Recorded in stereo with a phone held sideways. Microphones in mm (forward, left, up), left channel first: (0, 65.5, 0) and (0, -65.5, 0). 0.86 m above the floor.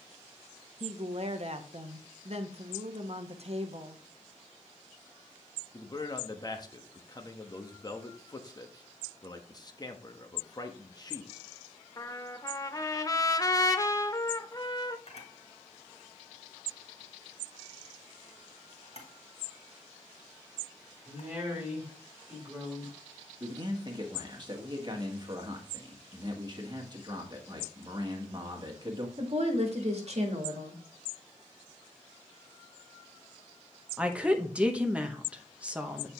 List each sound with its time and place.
0.8 s a woman speaking: 50° right (ahead or behind), 0.9 m
5.7 s a man speaking: 30° left (ahead or behind), 1.0 m
12.0 s a trumpet: 25° left (ahead or behind), 0.6 m
15.1 s a camera shutter: 55° left (ahead or behind), 2.0 m
21.1 s a woman speaking: 15° right (ahead or behind), 3 m
23.4 s a man speaking: 35° right (ahead or behind), 1.4 m
29.2 s a woman speaking: 55° right (ahead or behind), 1.7 m
34.0 s a woman speaking: 10° right (ahead or behind), 0.8 m